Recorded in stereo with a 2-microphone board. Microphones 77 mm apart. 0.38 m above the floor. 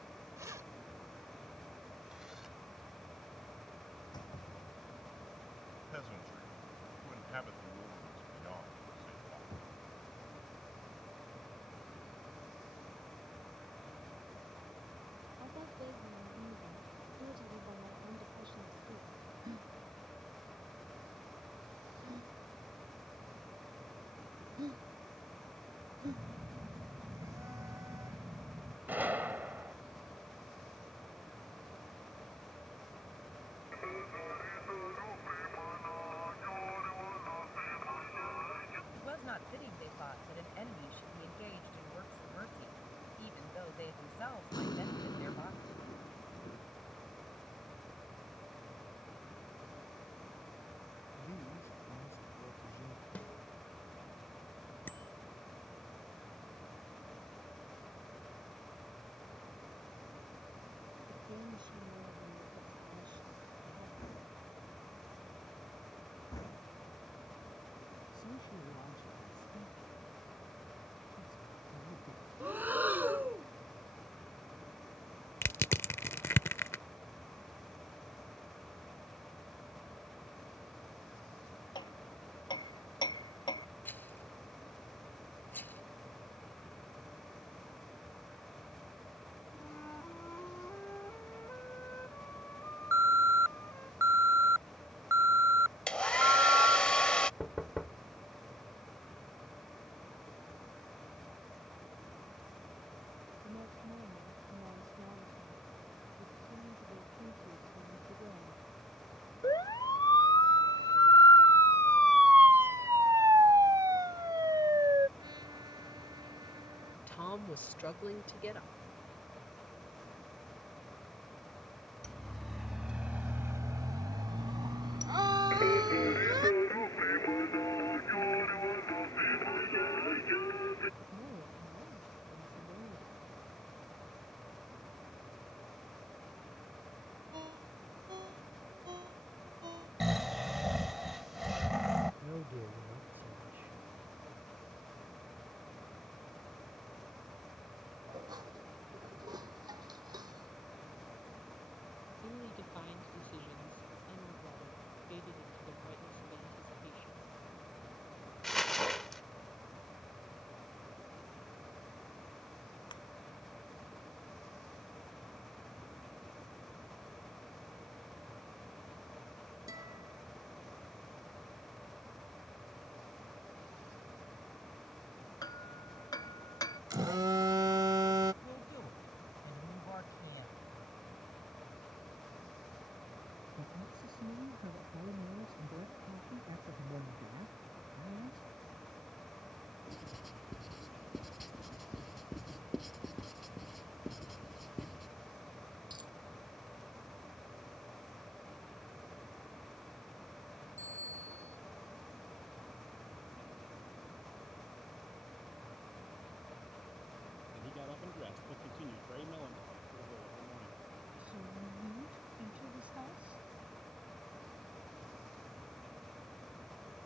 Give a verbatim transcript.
Peasantry who inhabit the wilderness beyond Saint Paul. Although vaguely in England, irritated by my own depression of spirit, it was not fitting, they thought, that an enemy should be engaged in works of mercy, even though they themselves might benefit thereby. These must represent the vanishing northern look of the ashes of heaven. Sociologically speaking, he's crazy. The next moment, to my astonishment, this strange little creature changed again. Tom was struggling to get up. No, dear, you're not selfish. Only defined decisions, unregretted, faded into the brightness of anticipation. Will do. Remove our can. What makes us know how to follow manners and black coffee after her morning bath? I asked. Then he got up and dressed, but continued very melancholy for the whole of the morning. So you enter this house?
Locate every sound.
0.4 s keys jangling: 45° right (ahead or behind); by 2.6 s 5° right (ahead or behind)
4.0 s a door slam: 70° left (ahead or behind)
5.8 s a man speaking: centre (ahead or behind)
9.5 s knocking: 65° right (ahead or behind)
15.4 s a woman speaking: 85° right
19.4 s a gasp: 65° right (ahead or behind)
26.0 s a phone buzzing: 45° right (ahead or behind)
28.9 s a gunshot: 25° right (ahead or behind)
33.7 s singing: 10° left (ahead or behind)
38.9 s a woman speaking: 25° left (ahead or behind)
44.5 s an explosion: 70° left (ahead or behind)
51.2 s a man speaking: 35° left (ahead or behind)
53.1 s a snare drum: 20° left (ahead or behind)
54.9 s a bicycle bell: 30° left (ahead or behind)
61.1 s a woman speaking: 80° right
64.0 s knocking: 50° left (ahead or behind)
68.1 s a man speaking: 70° left (ahead or behind)
72.4 s breathing: 25° right (ahead or behind)
75.4 s crushing: 30° left (ahead or behind)
81.8 s hammering: 80° left
83.8 s a rattle: 25° left (ahead or behind)
89.6 s a flute: 30° left (ahead or behind)
92.9 s an alarm: 40° right (ahead or behind)
95.9 s a hair dryer: 10° left (ahead or behind)
97.4 s knocking: centre (ahead or behind)
103.4 s a woman speaking: 50° right (ahead or behind)
109.4 s a siren: 65° left (ahead or behind); by 115.1 s 60° right (ahead or behind)
115.2 s a trumpet: 70° right (ahead or behind)
117.1 s a woman speaking: 20° left (ahead or behind)
122.0 s a siren: 5° left (ahead or behind); by 126.5 s 60° right (ahead or behind)
125.5 s singing: 45° left (ahead or behind)
131.0 s a woman speaking: 75° right (ahead or behind)
137.3 s a ringtone: 70° right (ahead or behind)
140.0 s snoring: 5° right (ahead or behind)
142.2 s a man speaking: 30° right (ahead or behind)
148.1 s dishes clattering: 65° right (ahead or behind)
152.2 s a woman speaking: 20° left (ahead or behind)
158.4 s crumpling: 5° left (ahead or behind)
162.9 s a ringtone: 85° left
169.7 s a guitar: 55° right (ahead or behind)
175.4 s hammering: 55° left (ahead or behind)
176.9 s a phone buzzing: 55° right (ahead or behind)
178.4 s a man speaking: 50° left (ahead or behind)
183.6 s a man speaking: 70° right (ahead or behind)
189.9 s writing: centre (ahead or behind)
195.9 s a dropped coin: 75° right (ahead or behind)
200.8 s a bicycle bell: 40° right (ahead or behind)
207.5 s a man speaking: centre (ahead or behind)
211.2 s a woman speaking: 15° right (ahead or behind)